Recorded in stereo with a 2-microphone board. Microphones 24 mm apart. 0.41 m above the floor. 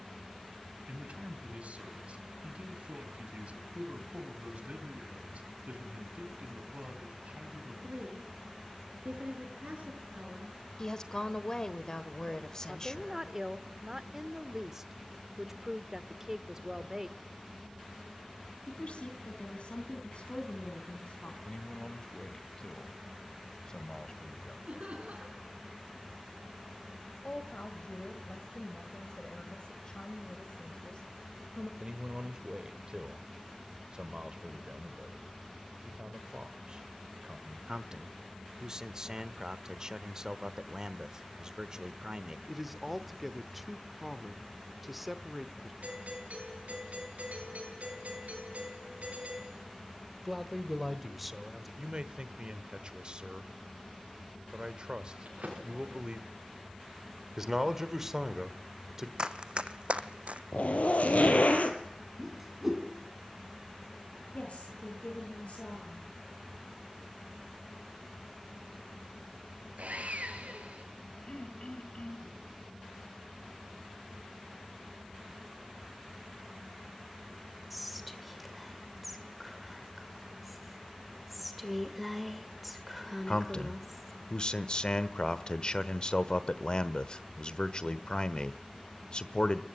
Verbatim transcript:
In return for this service, he gave Philip to use a quiver full of those deadly arrows that had been dipped in the blood of Pilate of three. Given his passive power, he has gone away without a word of censure. They were not ill, not in the least, which proved that the cake was well baked. He perceived that there was something extraordinary in his thought. And he went on his way to kill some miles further down. Oh, how good Weston nothing, said Aramis, charming little seamstress. Then he went on his way till, some miles further down the road, he found a farce. Compton, who since Sancroft had shut himself up at Lambeth, was virtually primate. It is altogether too common to separate the... Gladly will I do so, and you may think me impetuous, sir, but I trust you will believe his knowledge of Usanga to... Yes, they've given him some. Streetlights, Chronicles. Compton, who since Sancroft had shut himself up at Lambeth, was virtually primate, supported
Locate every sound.
0.9 s a man speaking: 65° right (ahead or behind), 3 m
7.8 s a woman speaking: 70° right (ahead or behind), 5.5 m
10.8 s a woman speaking: 25° left (ahead or behind), 1.2 m
12.7 s a woman speaking: 20° right (ahead or behind), 1.0 m
18.7 s a woman speaking: 55° left (ahead or behind), 3 m
21.4 s a man speaking: 30° left (ahead or behind), 1.7 m
24.7 s laughter: 80° right, 4.5 m
27.2 s a woman speaking: 40° left (ahead or behind), 1.8 m
31.8 s a man speaking: 35° right (ahead or behind), 1.3 m
37.7 s a man speaking: 25° right (ahead or behind), 1.0 m
42.5 s a man speaking: 5° right (ahead or behind), 0.8 m
45.8 s a doorbell: 80° right, 9.5 m
50.2 s a man speaking: 5° right (ahead or behind), 1.4 m
51.8 s a man speaking: 40° right (ahead or behind), 1.0 m
55.2 s a drawer: 85° right, 8.5 m
57.4 s a man speaking: 15° right (ahead or behind), 1.5 m
59.2 s running footsteps: 40° right (ahead or behind), 1.2 m; by 60.4 s 70° right (ahead or behind), 1.1 m
60.5 s a zipper: 85° left, 2.5 m
62.2 s a whoosh: 10° right (ahead or behind), 3.5 m
64.3 s a woman speaking: 65° left (ahead or behind), 8.5 m
69.8 s sawing: 85° right, 3.5 m
71.3 s throat clearing: 45° left (ahead or behind), 3 m
77.7 s whispering: centre (ahead or behind), 1.7 m
83.3 s a man speaking: 40° left (ahead or behind), 1.1 m